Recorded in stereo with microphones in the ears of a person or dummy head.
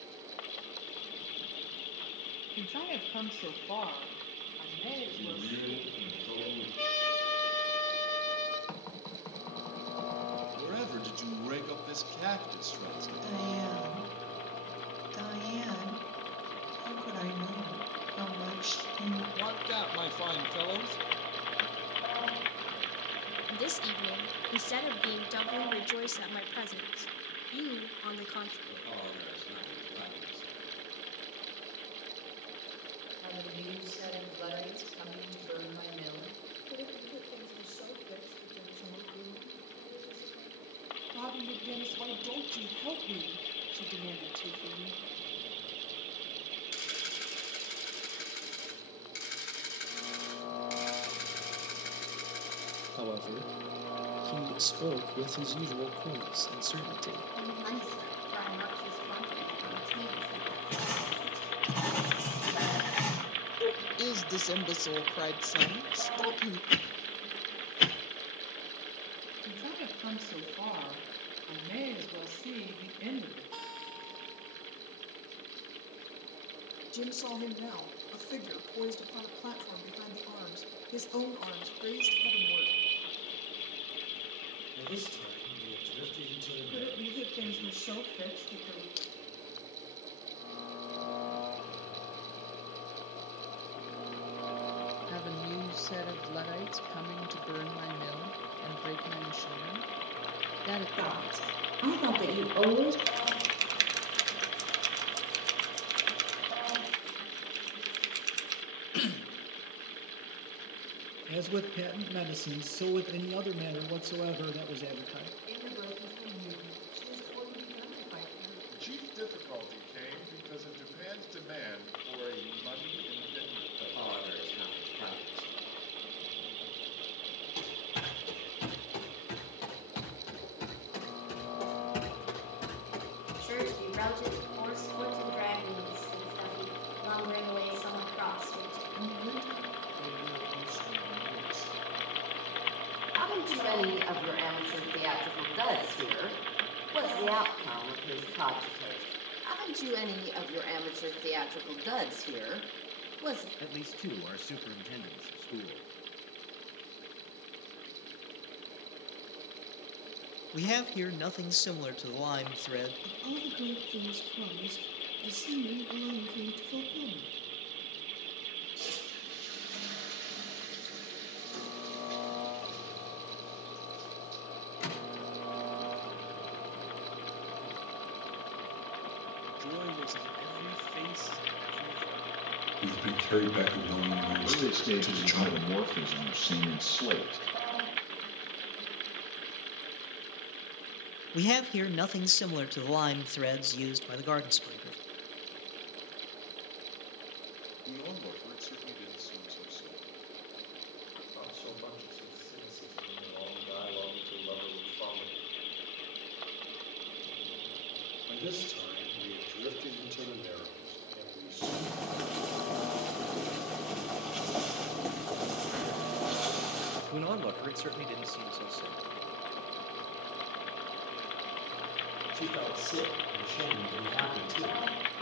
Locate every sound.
2.6 s a woman speaking: 50° left (ahead or behind), 0.9 m; by 6.2 s 20° left (ahead or behind), 3.5 m
5.2 s a man speaking: 85° left, 7.5 m
6.8 s a trumpet: 50° left (ahead or behind), 5.5 m
8.7 s knocking: 20° left (ahead or behind), 1.0 m
10.6 s a man speaking: 75° right (ahead or behind), 1.7 m
13.2 s a woman speaking: centre (ahead or behind), 7.5 m
19.3 s a man speaking: 20° left (ahead or behind), 1.3 m
23.5 s a woman speaking: 55° left (ahead or behind), 0.8 m
28.7 s a man speaking: 55° left (ahead or behind), 9 m
33.2 s a woman speaking: 40° right (ahead or behind), 4 m
36.7 s a woman speaking: 30° left (ahead or behind), 4 m
41.1 s a woman speaking: 10° right (ahead or behind), 2.5 m
46.7 s a camera shutter: 60° left (ahead or behind), 2.5 m
53.0 s a man speaking: 25° right (ahead or behind), 1.0 m
57.3 s a woman speaking: 65° left (ahead or behind), 3 m
60.7 s writing: 10° left (ahead or behind), 3 m
63.6 s a woman speaking: 20° left (ahead or behind), 0.7 m
65.6 s a whoosh: 60° left (ahead or behind), 0.6 m
69.5 s a woman speaking: 55° right (ahead or behind), 2 m
73.5 s a guitar: 5° right (ahead or behind), 3 m
76.9 s a woman speaking: 75° left (ahead or behind), 1.9 m
82.0 s a ringtone: 50° right (ahead or behind), 1.6 m
84.8 s a man speaking: 60° left (ahead or behind), 9 m
86.7 s a woman speaking: 20° left (ahead or behind), 2 m
89.0 s crushing: 70° left (ahead or behind), 0.7 m
95.1 s a woman speaking: 15° left (ahead or behind), 1.0 m
101.0 s a woman speaking: 50° right (ahead or behind), 2.5 m
103.1 s typing on a keyboard: 25° right (ahead or behind), 1.0 m
108.9 s throat clearing: 80° left, 0.8 m
111.3 s a man speaking: 45° right (ahead or behind), 1.0 m
115.5 s a woman speaking: 50° right (ahead or behind), 3.5 m
118.7 s a man speaking: centre (ahead or behind), 6.5 m
123.8 s a man speaking: 70° left (ahead or behind), 9 m
127.6 s running footsteps: 60° left (ahead or behind), 2.5 m; by 134.4 s 30° left (ahead or behind), 4.5 m
133.4 s a woman speaking: 60° left (ahead or behind), 7.5 m
138.9 s a woman speaking: 65° right (ahead or behind), 3 m
143.2 s a woman speaking: 15° right (ahead or behind), 3.5 m
149.4 s a woman speaking: 20° right (ahead or behind), 2 m
153.6 s a man speaking: 50° left (ahead or behind), 0.8 m
160.5 s a man speaking: 60° left (ahead or behind), 0.7 m
163.0 s a woman speaking: 70° right (ahead or behind), 1.9 m
168.8 s a toilet flushing: 60° right (ahead or behind), 2.5 m
174.8 s a microwave: 75° left (ahead or behind), 2.5 m
179.6 s a man speaking: 60° right (ahead or behind), 1.2 m
182.8 s a man speaking: 75° left (ahead or behind), 3.5 m
184.4 s a man speaking: 20° left (ahead or behind), 1.4 m
191.3 s a man speaking: 65° left (ahead or behind), 0.6 m
197.8 s a man speaking: 55° left (ahead or behind), 1.9 m
201.3 s a man speaking: 45° left (ahead or behind), 5.5 m
208.3 s a man speaking: 45° right (ahead or behind), 2.5 m
211.6 s boiling: 5° right (ahead or behind), 1.8 m
217.1 s a man speaking: 50° right (ahead or behind), 0.7 m
222.3 s a man speaking: 20° left (ahead or behind), 4 m